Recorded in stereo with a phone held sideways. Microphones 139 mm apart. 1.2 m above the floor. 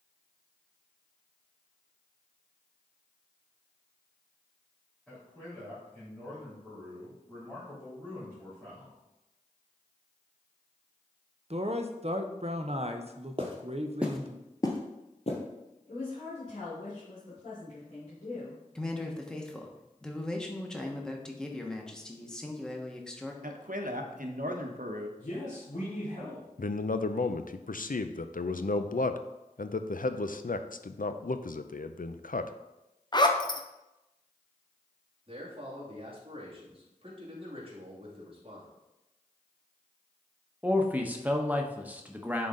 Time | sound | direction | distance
5.1 | a man speaking | centre (ahead or behind) | 3 m
11.5 | a man speaking | 50° right (ahead or behind) | 0.6 m
13.4 | footsteps | 40° right (ahead or behind) | 1.5 m
15.9 | a woman speaking | 50° left (ahead or behind) | 4 m
18.8 | a man speaking | 5° left (ahead or behind) | 1.2 m
23.4 | a man speaking | 80° right | 0.9 m
25.2 | a man speaking | 70° left (ahead or behind) | 4 m
26.6 | a man speaking | 75° left (ahead or behind) | 0.5 m
33.1 | a zipper | 30° left (ahead or behind) | 0.7 m
35.3 | a man speaking | 40° right (ahead or behind) | 2.5 m
40.6 | a man speaking | 10° right (ahead or behind) | 0.9 m